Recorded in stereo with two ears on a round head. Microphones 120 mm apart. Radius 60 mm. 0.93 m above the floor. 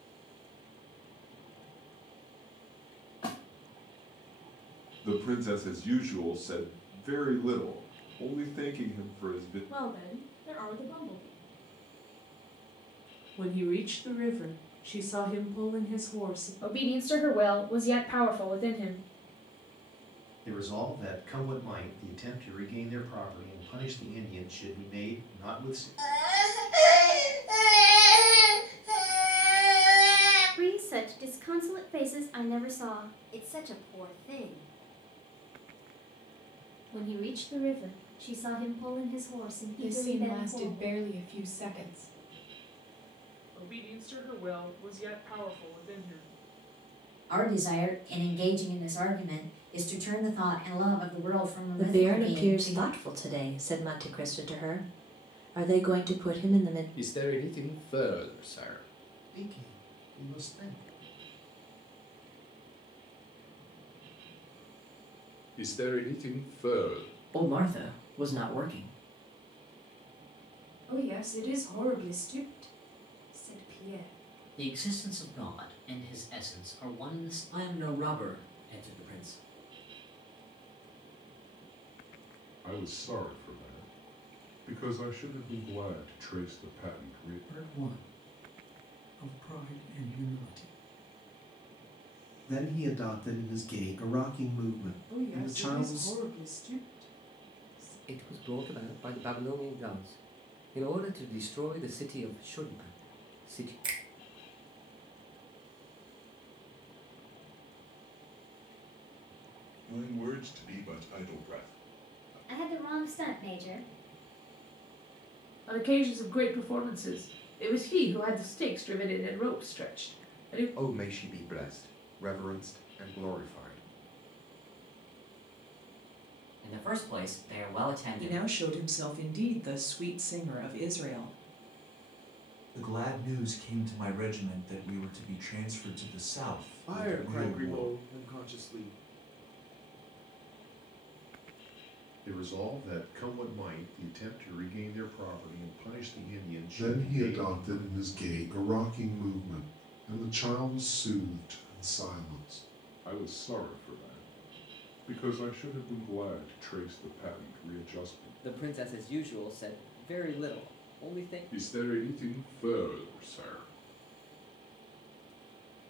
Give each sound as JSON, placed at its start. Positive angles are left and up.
{"t": 3.2, "sound": "a splash", "side_deg": 40, "distance_m": 0.9}
{"t": 5.0, "sound": "a man speaking", "side_deg": -20, "distance_m": 0.9}
{"t": 9.7, "sound": "a woman speaking", "side_deg": 20, "distance_m": 0.6}
{"t": 13.4, "sound": "a woman speaking", "side_deg": 15, "distance_m": 0.9}
{"t": 16.6, "sound": "a woman speaking", "side_deg": 30, "distance_m": 0.6}
{"t": 20.4, "sound": "a man speaking", "side_deg": -5, "distance_m": 1.3}
{"t": 26.0, "sound": "a baby crying", "side_deg": -15, "distance_m": 0.8}
{"t": 30.6, "sound": "a woman speaking", "side_deg": -15, "distance_m": 0.5}
{"t": 33.3, "sound": "a woman speaking", "side_deg": 20, "distance_m": 0.8}
{"t": 36.9, "sound": "a woman speaking", "side_deg": -30, "distance_m": 1.5}
{"t": 39.8, "sound": "a woman speaking", "side_deg": -50, "distance_m": 1.2}
{"t": 43.5, "sound": "a woman speaking", "side_deg": -10, "distance_m": 0.7}
{"t": 47.3, "sound": "a woman speaking", "side_deg": -65, "distance_m": 1.7}
{"t": 51.8, "sound": "a woman speaking", "side_deg": -25, "distance_m": 0.7}
{"t": 57.0, "sound": "a man speaking", "side_deg": 35, "distance_m": 0.5}
{"t": 59.3, "sound": "a man speaking", "side_deg": -80, "distance_m": 1.7}
{"t": 65.6, "sound": "a man speaking", "side_deg": 25, "distance_m": 0.5}
{"t": 67.3, "sound": "a man speaking", "side_deg": -25, "distance_m": 0.8}
{"t": 70.9, "sound": "a woman speaking", "side_deg": -45, "distance_m": 1.6}
{"t": 74.6, "sound": "a man speaking", "side_deg": 10, "distance_m": 1.1}
{"t": 77.5, "sound": "a man speaking", "side_deg": -65, "distance_m": 1.9}
{"t": 82.6, "sound": "a man speaking", "side_deg": -35, "distance_m": 1.6}
{"t": 87.5, "sound": "a man speaking", "side_deg": 35, "distance_m": 1.3}
{"t": 92.5, "sound": "a man speaking", "side_deg": 15, "distance_m": 0.7}
{"t": 95.1, "sound": "a woman speaking", "side_deg": -25, "distance_m": 1.0}
{"t": 98.1, "sound": "a man speaking", "side_deg": -20, "distance_m": 0.5}
{"t": 103.8, "sound": "a finger snap", "side_deg": -40, "distance_m": 0.5}
{"t": 109.9, "sound": "a man speaking", "side_deg": -65, "distance_m": 1.2}
{"t": 112.5, "sound": "a woman speaking", "side_deg": -55, "distance_m": 1.2}
{"t": 115.7, "sound": "a woman speaking", "side_deg": 15, "distance_m": 0.7}
{"t": 120.8, "sound": "a man speaking", "side_deg": 10, "distance_m": 0.6}
{"t": 126.6, "sound": "a man speaking", "side_deg": -50, "distance_m": 1.9}
{"t": 128.2, "sound": "a woman speaking", "side_deg": -70, "distance_m": 0.8}
{"t": 132.7, "sound": "a man speaking", "side_deg": -75, "distance_m": 1.6}
{"t": 136.9, "sound": "a man speaking", "side_deg": -20, "distance_m": 0.6}
{"t": 142.2, "sound": "a man speaking", "side_deg": -55, "distance_m": 0.9}
{"t": 146.8, "sound": "a man speaking", "side_deg": -25, "distance_m": 1.0}
{"t": 153.1, "sound": "a man speaking", "side_deg": 35, "distance_m": 0.5}
{"t": 158.4, "sound": "a man speaking", "side_deg": 40, "distance_m": 0.5}
{"t": 161.5, "sound": "a man speaking", "side_deg": 25, "distance_m": 0.6}